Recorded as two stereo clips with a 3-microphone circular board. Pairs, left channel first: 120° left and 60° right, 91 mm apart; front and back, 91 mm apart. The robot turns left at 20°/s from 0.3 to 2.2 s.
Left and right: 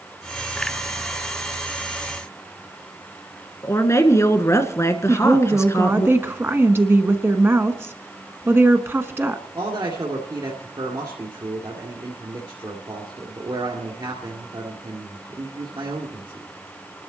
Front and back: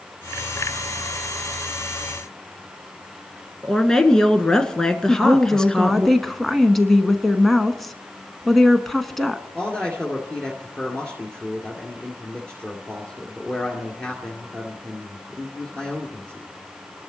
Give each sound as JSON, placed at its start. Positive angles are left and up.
{"t": 3.6, "sound": "a woman speaking", "azimuth_deg": 80, "distance_m": 1.5}
{"t": 5.1, "sound": "a woman speaking", "azimuth_deg": -85, "distance_m": 1.1}
{"t": 9.6, "sound": "a man speaking", "azimuth_deg": -80, "distance_m": 2.0}